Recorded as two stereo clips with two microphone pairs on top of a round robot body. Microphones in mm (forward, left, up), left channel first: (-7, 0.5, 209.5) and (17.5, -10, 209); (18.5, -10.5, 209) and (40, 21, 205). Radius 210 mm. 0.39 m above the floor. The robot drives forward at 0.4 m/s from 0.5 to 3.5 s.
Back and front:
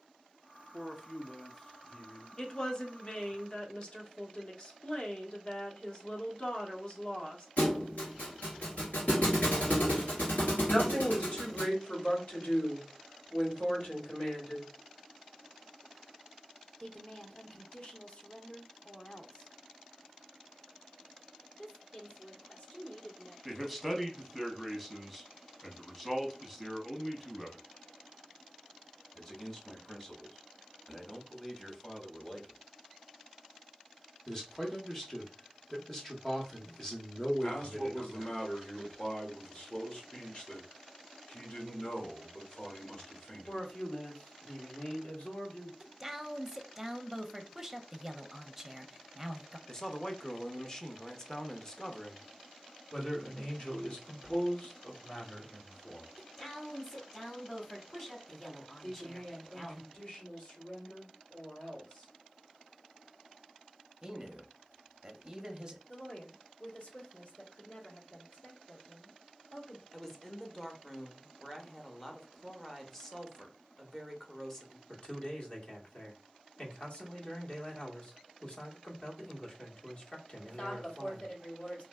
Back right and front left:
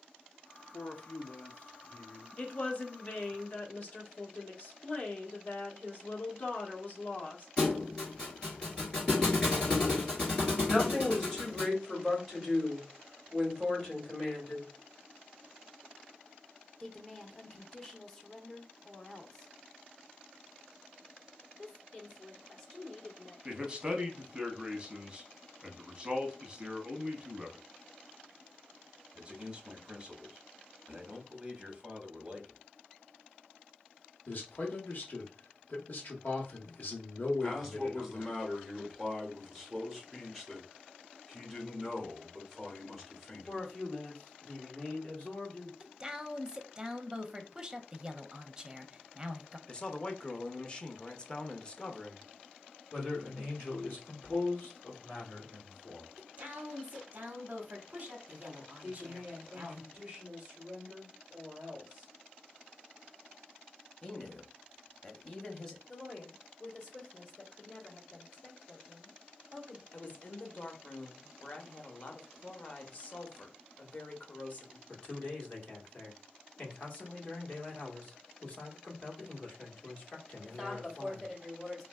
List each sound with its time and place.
0.7 s a man speaking: 95° right, 0.9 m; by 2.3 s 145° right, 1.1 m
2.4 s a woman speaking: 155° right, 1.1 m; by 7.5 s 165° right, 1.3 m
7.6 s a thud: 165° left, 1.6 m
10.7 s a woman speaking: 155° left, 2.0 m
16.8 s a woman speaking: 160° left, 1.0 m
21.6 s a woman speaking: 170° left, 2 m
23.4 s a man speaking: 75° left, 1.1 m
29.1 s a man speaking: 95° left, 1.3 m
34.3 s a man speaking: 145° right, 1.0 m
37.4 s a man speaking: 145° left, 1.8 m
43.5 s a man speaking: 170° left, 1.6 m
45.8 s a woman speaking: 55° left, 0.8 m
49.7 s a man speaking: 165° right, 0.8 m
52.9 s a man speaking: 160° right, 2 m
56.2 s a woman speaking: 90° left, 1.2 m
58.8 s a woman speaking: 120° left, 1.3 m
64.0 s a man speaking: 80° right, 0.9 m
65.9 s a woman speaking: 175° right, 1.7 m
69.9 s a woman speaking: 130° right, 1.1 m
74.9 s a man speaking: 170° right, 1.6 m
80.4 s a woman speaking: 155° left, 1.9 m